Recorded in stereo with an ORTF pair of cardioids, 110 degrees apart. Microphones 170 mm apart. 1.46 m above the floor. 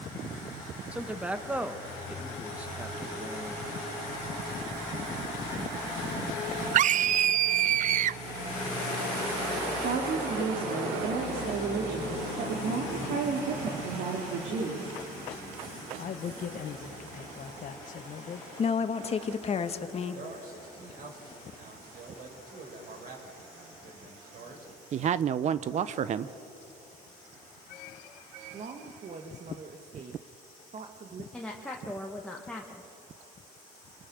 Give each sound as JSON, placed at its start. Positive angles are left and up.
{"t": 0.9, "sound": "a man speaking", "azimuth_deg": -10, "distance_m": 1.5}
{"t": 6.8, "sound": "a scream", "azimuth_deg": -50, "distance_m": 0.5}
{"t": 9.8, "sound": "a woman speaking", "azimuth_deg": -65, "distance_m": 3.0}
{"t": 16.0, "sound": "a man speaking", "azimuth_deg": 50, "distance_m": 1.7}
{"t": 18.6, "sound": "a woman speaking", "azimuth_deg": 40, "distance_m": 1.5}
{"t": 20.1, "sound": "a man speaking", "azimuth_deg": -55, "distance_m": 6.0}
{"t": 24.9, "sound": "a woman speaking", "azimuth_deg": -45, "distance_m": 0.6}
{"t": 28.5, "sound": "a woman speaking", "azimuth_deg": -45, "distance_m": 1.7}
{"t": 31.3, "sound": "a woman speaking", "azimuth_deg": 5, "distance_m": 1.7}